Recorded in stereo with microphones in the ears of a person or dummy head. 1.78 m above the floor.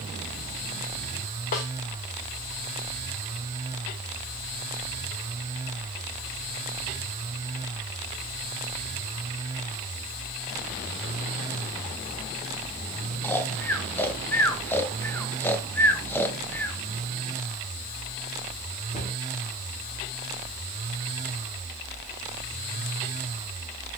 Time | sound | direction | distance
1.5 | a snare drum | 30° left (ahead or behind) | 0.9 m
13.2 | snoring | 10° left (ahead or behind) | 0.5 m
18.9 | a cupboard door | 35° left (ahead or behind) | 2.0 m